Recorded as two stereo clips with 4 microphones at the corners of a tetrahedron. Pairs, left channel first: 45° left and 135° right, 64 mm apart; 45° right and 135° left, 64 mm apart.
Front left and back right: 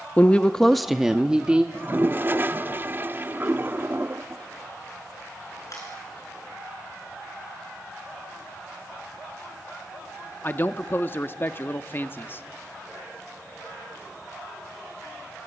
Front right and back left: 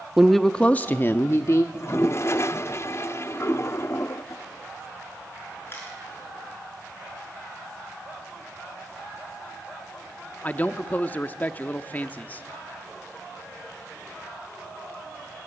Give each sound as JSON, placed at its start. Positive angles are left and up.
{"t": 0.2, "sound": "a woman speaking", "azimuth_deg": 65, "distance_m": 0.6}
{"t": 1.7, "sound": "a toilet flushing", "azimuth_deg": -80, "distance_m": 0.6}
{"t": 5.7, "sound": "a camera shutter", "azimuth_deg": 10, "distance_m": 8.0}
{"t": 10.4, "sound": "a man speaking", "azimuth_deg": 5, "distance_m": 0.7}